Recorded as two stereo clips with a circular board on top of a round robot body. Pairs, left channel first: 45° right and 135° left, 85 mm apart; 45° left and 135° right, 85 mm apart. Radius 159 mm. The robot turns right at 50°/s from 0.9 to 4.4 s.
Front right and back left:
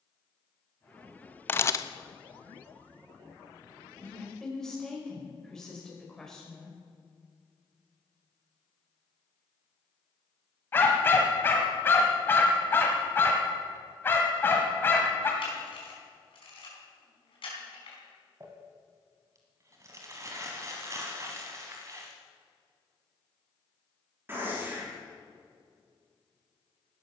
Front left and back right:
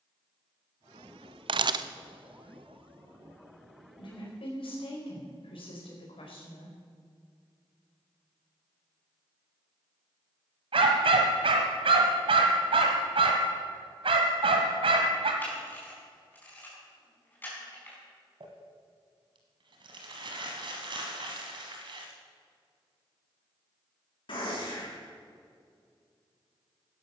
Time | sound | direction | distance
1.5 | a camera shutter | 115° right | 0.7 m
4.0 | a woman speaking | 15° left | 4.5 m
10.7 | a dog barking | 115° right | 1.4 m
15.4 | a camera shutter | 25° right | 4.5 m
18.4 | crumpling | 170° right | 1.4 m
24.3 | a gunshot | 70° left | 6.5 m